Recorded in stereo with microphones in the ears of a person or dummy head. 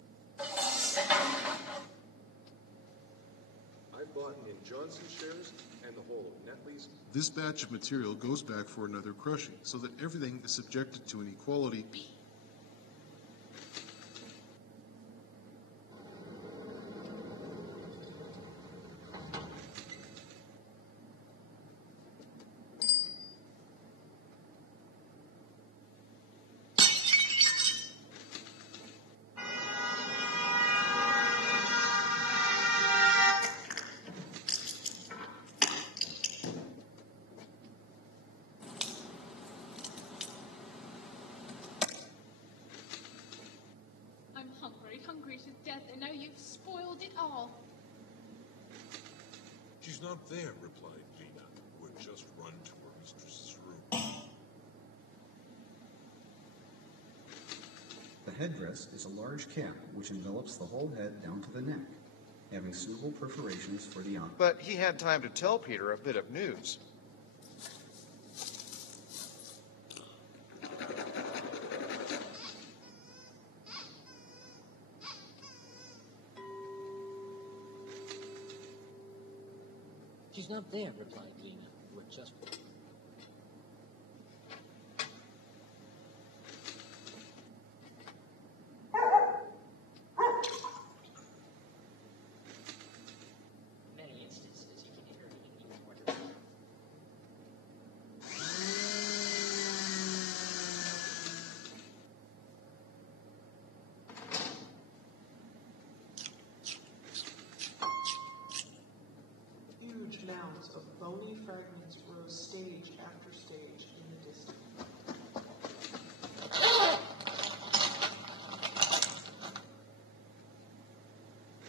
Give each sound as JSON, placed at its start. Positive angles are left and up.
{"t": 0.4, "sound": "dishes clattering", "side_deg": -5, "distance_m": 2.5}
{"t": 3.9, "sound": "a man speaking", "side_deg": -80, "distance_m": 4.0}
{"t": 7.1, "sound": "a man speaking", "side_deg": 75, "distance_m": 1.1}
{"t": 11.9, "sound": "whispering", "side_deg": 75, "distance_m": 0.7}
{"t": 15.9, "sound": "a sliding door", "side_deg": -20, "distance_m": 3.0}
{"t": 22.8, "sound": "a bicycle bell", "side_deg": 30, "distance_m": 2.5}
{"t": 26.8, "sound": "dishes clattering", "side_deg": -30, "distance_m": 1.8}
{"t": 29.4, "sound": "a car horn", "side_deg": -5, "distance_m": 9.5}
{"t": 33.4, "sound": "crushing", "side_deg": 5, "distance_m": 5.5}
{"t": 36.4, "sound": "a thud", "side_deg": 60, "distance_m": 6.0}
{"t": 38.6, "sound": "a crack", "side_deg": 0, "distance_m": 2.0}
{"t": 44.4, "sound": "a woman speaking", "side_deg": 45, "distance_m": 2.5}
{"t": 49.8, "sound": "a man speaking", "side_deg": 75, "distance_m": 1.5}
{"t": 53.9, "sound": "a clunk", "side_deg": 15, "distance_m": 3.5}
{"t": 58.3, "sound": "a man speaking", "side_deg": -65, "distance_m": 2.0}
{"t": 64.4, "sound": "a man speaking", "side_deg": 50, "distance_m": 0.7}
{"t": 67.4, "sound": "footsteps", "side_deg": 35, "distance_m": 3.5}
{"t": 69.9, "sound": "a whoosh", "side_deg": 60, "distance_m": 3.0}
{"t": 72.3, "sound": "a squeak", "side_deg": -5, "distance_m": 3.0}
{"t": 76.4, "sound": "a clink", "side_deg": 0, "distance_m": 1.6}
{"t": 80.3, "sound": "a man speaking", "side_deg": -25, "distance_m": 1.3}
{"t": 82.4, "sound": "dishes clattering", "side_deg": 35, "distance_m": 1.7}
{"t": 88.9, "sound": "a dog barking", "side_deg": -10, "distance_m": 6.0}
{"t": 90.4, "sound": "a splash", "side_deg": 5, "distance_m": 7.0}
{"t": 93.9, "sound": "a man speaking", "side_deg": -30, "distance_m": 6.5}
{"t": 96.1, "sound": "a snare drum", "side_deg": 10, "distance_m": 4.5}
{"t": 98.2, "sound": "a blender", "side_deg": 80, "distance_m": 0.7}
{"t": 104.1, "sound": "a rattle", "side_deg": 10, "distance_m": 2.0}
{"t": 106.2, "sound": "chewing", "side_deg": -35, "distance_m": 0.9}
{"t": 107.8, "sound": "a piano", "side_deg": -25, "distance_m": 0.6}
{"t": 109.8, "sound": "a woman speaking", "side_deg": -20, "distance_m": 5.5}
{"t": 114.5, "sound": "running footsteps", "side_deg": 35, "distance_m": 4.0}
{"t": 116.4, "sound": "a zipper", "side_deg": -25, "distance_m": 1.5}